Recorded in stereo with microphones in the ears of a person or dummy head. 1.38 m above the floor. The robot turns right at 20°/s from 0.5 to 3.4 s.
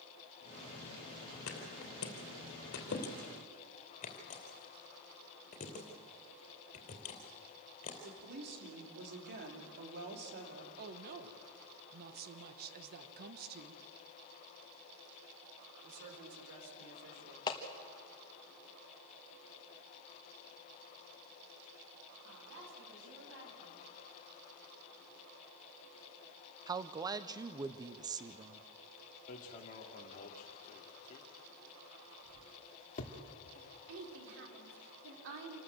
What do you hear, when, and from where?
1.5 s a thud: 60° left (ahead or behind), 2.5 m; by 7.9 s 35° left (ahead or behind), 2.5 m
8.0 s a woman speaking: 55° right (ahead or behind), 3.5 m
10.8 s a woman speaking: 45° right (ahead or behind), 1.5 m
15.8 s a man speaking: 65° right (ahead or behind), 4.5 m
17.5 s a clap: 20° left (ahead or behind), 1.3 m
22.2 s a woman speaking: 60° right (ahead or behind), 8 m
26.7 s a woman speaking: 20° right (ahead or behind), 0.7 m
29.3 s hammering: 40° left (ahead or behind), 1.9 m
33.5 s a woman speaking: 65° right (ahead or behind), 3.5 m